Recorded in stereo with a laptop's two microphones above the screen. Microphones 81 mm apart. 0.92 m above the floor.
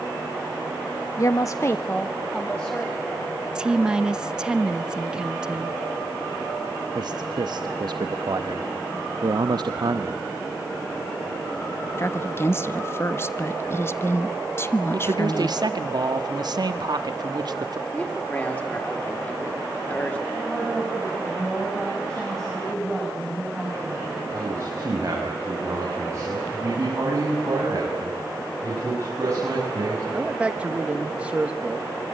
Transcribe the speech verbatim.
Your most faithful, humble servant. T minus ten minutes and counting. Hist, hist, whispered the choir. We're almost upon you. Struggled against it at first, but it has been too much for me. He produced a second ball from the same pocket from which the first rounds are open. Third. I was too happy to work on such a party in Florida. I to express my thanks. I went back to reading Sir's book.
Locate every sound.
1.2 s a woman speaking: 35° left (ahead or behind), 0.6 m; by 3.1 s 10° left (ahead or behind), 2.5 m
3.5 s a woman speaking: 10° right (ahead or behind), 0.5 m
7.0 s a man speaking: 60° right (ahead or behind), 0.8 m
12.0 s a woman speaking: 30° left (ahead or behind), 1.0 m
14.9 s a man speaking: 60° right (ahead or behind), 1.4 m
17.9 s a man speaking: 20° left (ahead or behind), 2.5 m
20.4 s a woman speaking: 5° left (ahead or behind), 8.5 m
24.3 s a man speaking: 35° right (ahead or behind), 7.5 m
30.1 s a man speaking: 15° right (ahead or behind), 0.8 m